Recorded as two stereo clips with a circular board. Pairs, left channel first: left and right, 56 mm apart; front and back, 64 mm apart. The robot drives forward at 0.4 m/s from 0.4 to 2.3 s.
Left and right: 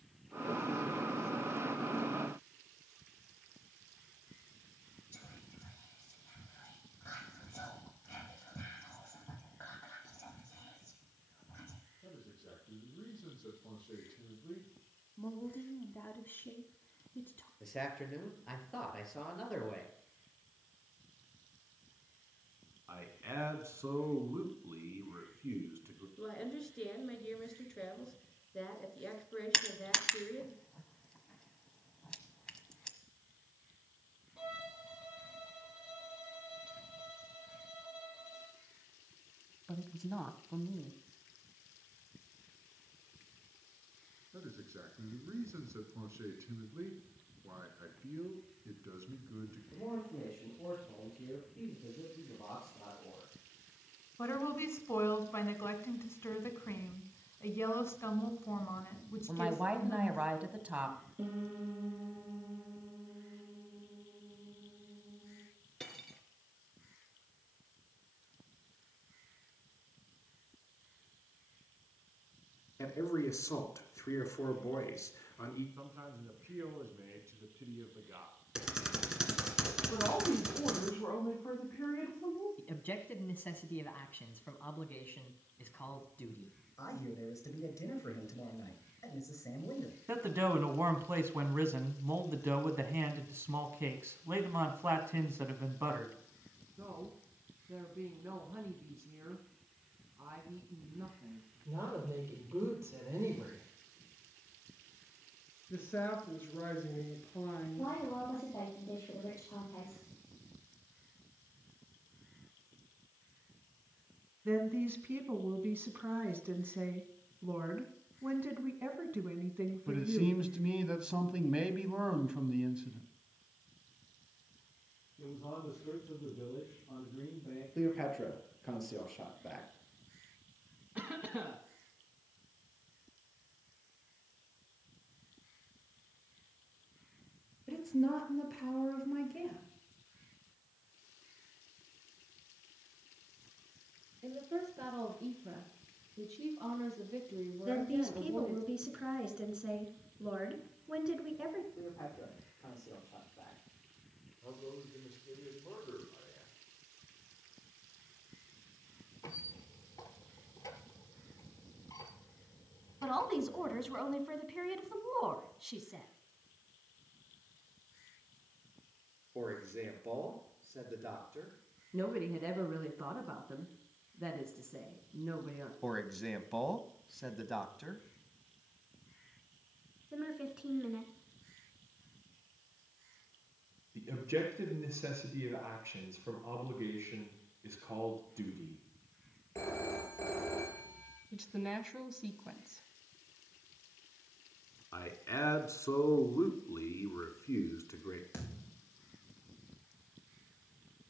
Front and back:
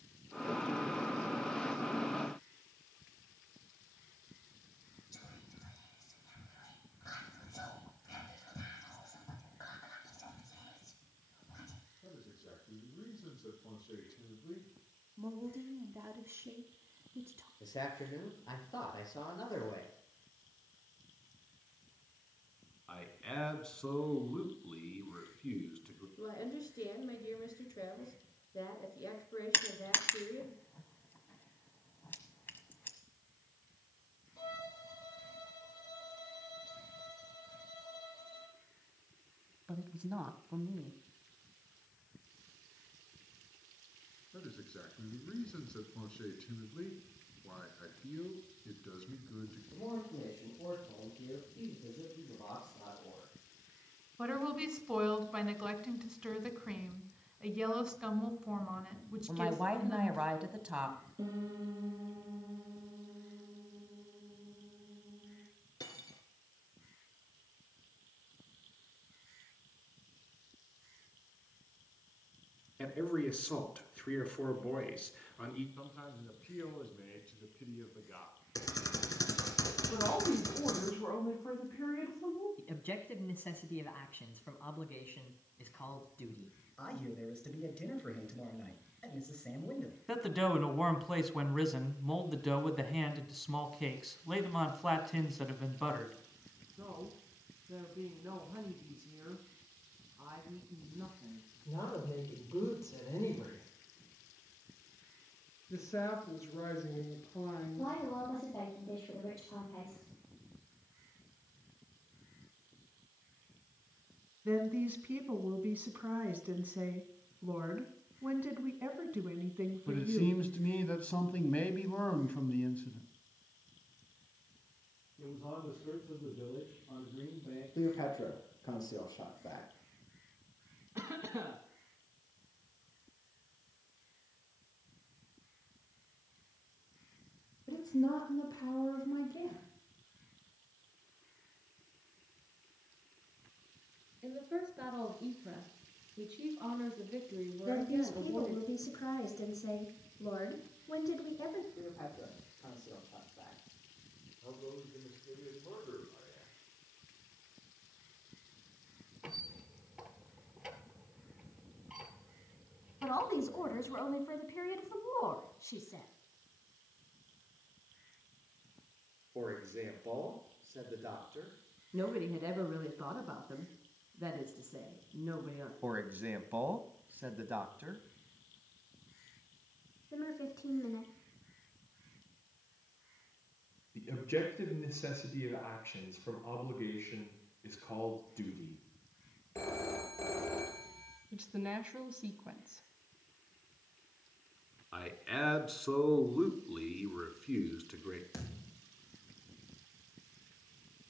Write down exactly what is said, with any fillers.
Molding and out of shape. It's t- this afternoon, I thought I saw another way. I absolutely refuse to... Do I understand, my dear Mister Travels, that at the expiration of that period... But it was not for me. That is exactly the reason, said Planchet timidly, why I feel it does me good to... For more information or to volunteer, please visit LibriVox dot org. Butter will be spoiled by neglecting to stir the cream. A yellow scum will form on it, which when gives... my wife and I arrived at the top... At every assault, three or four boys on each... Sometimes an appeal is made to the pity of the gods. But all these orders were only for the period of the war. The objective necessity of actions from obligation is called duty. I hear there is to be a dinner for him tomorrow night at Missus Sam Wyndham. Set the dough in a warm place when risen, mold the dough with the hand into small cakes, lay them on flat tins that have been buttered. So, there being no honeybees here, I've eaten nothing. Not of making boots, at any rate. The sap was rising in the pine. Why a well-busted banquet dish with a rich context? Then these people will be surprised and say, Lord, when did we ever do anything for you? But it you? seems to me that something may be learned from the incident. It was on the skirts of the village, on a green bank. Cleopatra, Conseil shot back. But it's not in the power of my gift. In the first battle of Ypres, the chief honors of victory were then these people awarded. Will be surprised and say, Lord, when did we ever... Cleopatra, Conseil shot back. How goes the mysterious murder, I asked? But all these orders were only for the period of the war, she said. For example, said the doctor. Nobody had ever really thought about them. That is to say, nobody on... For example, said the doctor. Simmer fifteen minutes. The objective necessity of actions from obligation is called duty. It's the natural sequence. I absolutely refuse to grade.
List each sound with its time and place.
5.1 s whispering: 35° left, 8.5 m
12.0 s a man speaking: 30° left, 7.5 m
15.2 s a woman speaking: 135° left, 1.4 m
17.6 s a man speaking: 10° left, 4.5 m
22.9 s a man speaking: 75° right, 2.5 m
26.2 s a woman speaking: 15° left, 3 m
29.5 s crushing: 25° left, 1.2 m
34.4 s a violin: 15° right, 4.5 m
39.7 s a man speaking: 175° right, 1.0 m
44.3 s a man speaking: 75° right, 2.5 m
49.7 s a man speaking: 15° left, 5.5 m
54.2 s a woman speaking: 100° left, 2 m
59.3 s a woman speaking: 125° right, 1.5 m
61.2 s a piano: 145° right, 4 m
65.8 s cutlery clinking: 10° left, 1.9 m
72.8 s a man speaking: 70° left, 2.5 m
75.8 s a man speaking: 70° right, 2.5 m
78.5 s typing on a keyboard: 10° right, 2 m
79.9 s a woman speaking: 35° left, 10 m
82.6 s a man speaking: 45° left, 1.4 m
86.8 s a man speaking: 65° left, 4 m
90.1 s a man speaking: 90° right, 1.6 m
96.8 s a woman speaking: 120° right, 2.5 m
101.7 s a woman speaking: 50° right, 5 m
105.7 s a woman speaking: 35° left, 4 m
107.8 s a woman speaking: 45° left, 6 m
114.5 s a woman speaking: 125° right, 2 m
119.9 s a man speaking: 35° right, 1.3 m
125.2 s a man speaking: 60° left, 7.5 m
127.8 s a man speaking: 5° left, 3.5 m
130.9 s a cough: 140° right, 1.7 m
137.7 s a woman speaking: straight ahead, 5 m
144.2 s a woman speaking: 105° right, 3.5 m
147.7 s a woman speaking: 15° right, 2.5 m
151.8 s a man speaking: 45° left, 10 m
154.4 s a man speaking: straight ahead, 6 m
159.2 s a squeak: 100° left, 1.5 m
163.0 s a woman speaking: 5° right, 1.5 m
169.3 s a man speaking: 130° right, 4 m
171.9 s a woman speaking: 120° right, 2 m
175.8 s a man speaking: straight behind, 1.1 m
180.1 s a woman speaking: 15° right, 2 m
183.9 s a man speaking: 55° right, 4 m
189.6 s a phone ringing: 50° left, 3 m
191.3 s a woman speaking: 155° right, 1.1 m
194.9 s a man speaking: 90° left, 1.8 m
198.3 s a thud: 40° left, 5.5 m